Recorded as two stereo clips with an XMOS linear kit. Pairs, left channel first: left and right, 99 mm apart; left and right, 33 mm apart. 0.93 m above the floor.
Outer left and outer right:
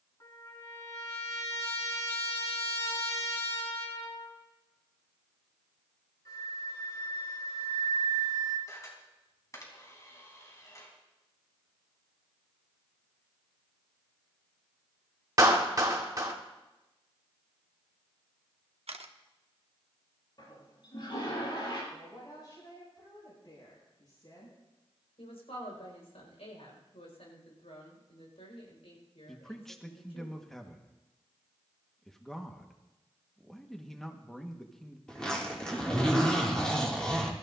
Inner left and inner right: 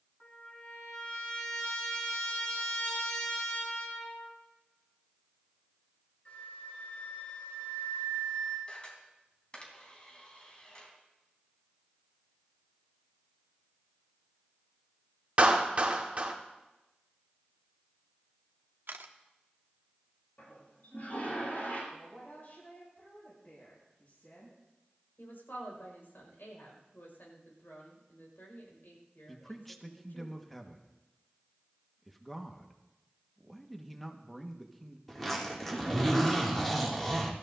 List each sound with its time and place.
0.2 s a trumpet: 35° left (ahead or behind), 4.5 m
6.2 s a flute: 40° left (ahead or behind), 8 m
8.7 s a camera shutter: 30° left (ahead or behind), 3.5 m
15.4 s a clap: 35° right (ahead or behind), 1.6 m
18.9 s a camera shutter: 80° right, 0.9 m
20.4 s a toilet flushing: 50° left (ahead or behind), 8 m
21.9 s a woman speaking: 50° left (ahead or behind), 6.5 m
25.2 s a woman speaking: 80° left, 5 m
29.3 s a man speaking: 5° left (ahead or behind), 1.4 m
35.1 s a zipper: 10° left (ahead or behind), 3 m